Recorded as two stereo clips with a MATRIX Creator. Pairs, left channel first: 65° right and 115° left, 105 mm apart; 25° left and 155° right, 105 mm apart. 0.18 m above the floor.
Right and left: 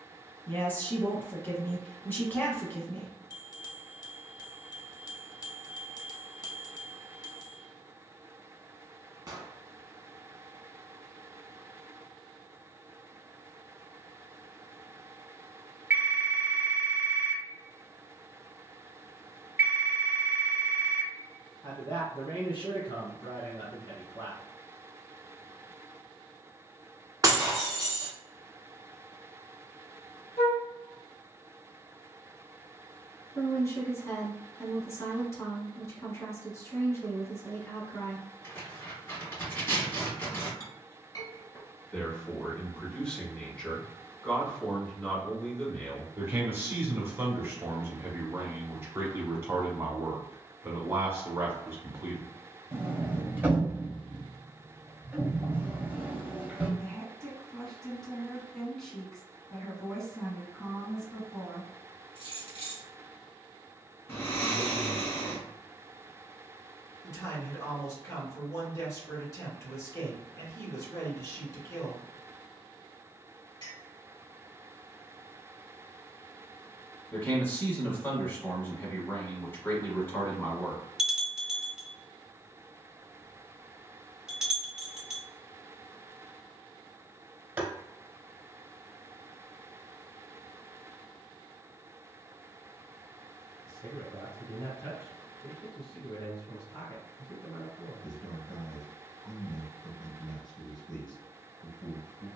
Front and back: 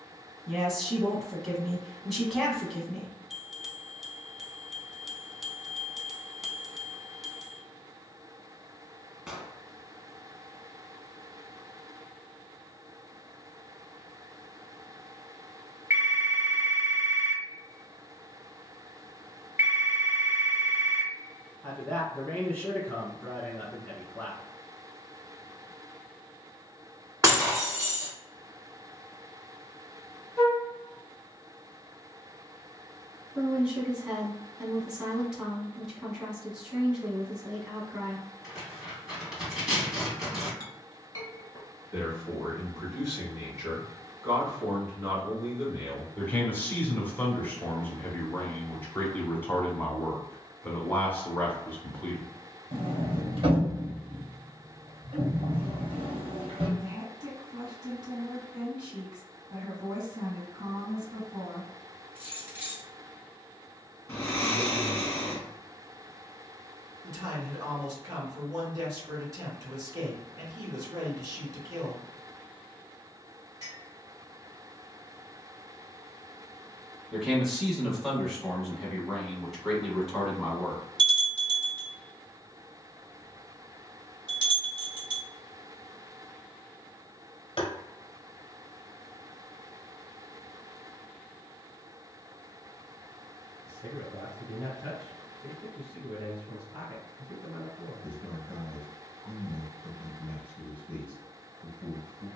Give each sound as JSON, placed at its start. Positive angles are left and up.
{"t": 0.5, "sound": "a woman speaking", "azimuth_deg": -70, "distance_m": 1.0}
{"t": 3.3, "sound": "a bell", "azimuth_deg": -70, "distance_m": 0.6}
{"t": 9.3, "sound": "an explosion", "azimuth_deg": 125, "distance_m": 0.7}
{"t": 15.9, "sound": "a phone ringing", "azimuth_deg": 160, "distance_m": 1.2}
{"t": 21.6, "sound": "a man speaking", "azimuth_deg": -45, "distance_m": 1.7}
{"t": 27.2, "sound": "breaking glass", "azimuth_deg": 155, "distance_m": 1.0}
{"t": 30.4, "sound": "a flute", "azimuth_deg": -75, "distance_m": 1.2}
{"t": 33.4, "sound": "a woman speaking", "azimuth_deg": -85, "distance_m": 1.3}
{"t": 38.4, "sound": "tearing paper", "azimuth_deg": -80, "distance_m": 1.8}
{"t": 40.6, "sound": "a clink", "azimuth_deg": -25, "distance_m": 1.1}
{"t": 41.9, "sound": "a man speaking", "azimuth_deg": -135, "distance_m": 1.6}
{"t": 46.2, "sound": "a man speaking", "azimuth_deg": 75, "distance_m": 1.1}
{"t": 52.7, "sound": "a sliding door", "azimuth_deg": 180, "distance_m": 1.2}
{"t": 56.8, "sound": "a woman speaking", "azimuth_deg": -150, "distance_m": 1.6}
{"t": 62.1, "sound": "keys jangling", "azimuth_deg": -90, "distance_m": 1.6}
{"t": 64.1, "sound": "snoring", "azimuth_deg": -30, "distance_m": 1.9}
{"t": 67.0, "sound": "a man speaking", "azimuth_deg": -115, "distance_m": 1.6}
{"t": 73.6, "sound": "a clink", "azimuth_deg": -105, "distance_m": 1.7}
{"t": 77.1, "sound": "a man speaking", "azimuth_deg": -70, "distance_m": 1.1}
{"t": 81.0, "sound": "a bell", "azimuth_deg": -165, "distance_m": 1.3}
{"t": 87.6, "sound": "tapping", "azimuth_deg": 45, "distance_m": 0.9}
{"t": 93.7, "sound": "a man speaking", "azimuth_deg": -110, "distance_m": 2.0}
{"t": 98.0, "sound": "a man speaking", "azimuth_deg": -45, "distance_m": 2.0}